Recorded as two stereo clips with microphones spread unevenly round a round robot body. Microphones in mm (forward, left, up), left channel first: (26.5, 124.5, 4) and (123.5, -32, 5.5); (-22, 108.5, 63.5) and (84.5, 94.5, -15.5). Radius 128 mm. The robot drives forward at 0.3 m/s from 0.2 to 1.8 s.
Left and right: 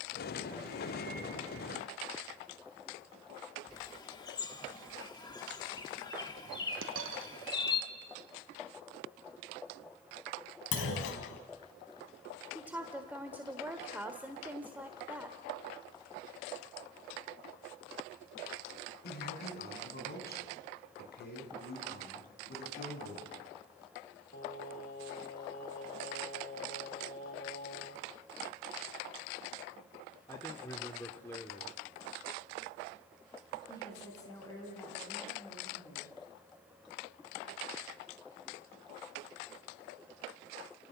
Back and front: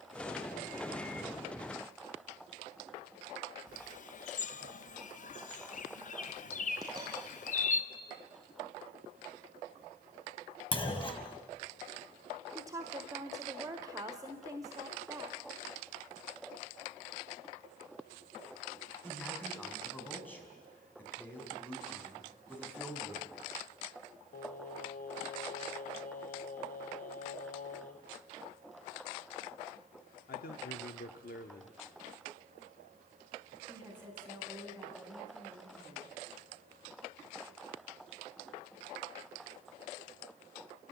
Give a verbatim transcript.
Of going to the workhouse and things like that. He's holding on to a bullshit, a pale blue eye with a filled lip. I don't remember clearly. Because it's no really that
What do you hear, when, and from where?
3.7 s a bird: 160° left, 1.1 m
6.8 s a dropped coin: 90° right, 2 m
10.7 s a clunk: 130° left, 2.5 m
12.6 s a woman speaking: 20° left, 1.5 m
19.0 s a man speaking: 90° left, 5.5 m
24.3 s singing: 175° left, 1.4 m
30.3 s a man speaking: 165° right, 1.1 m
33.7 s a woman speaking: 50° left, 6.5 m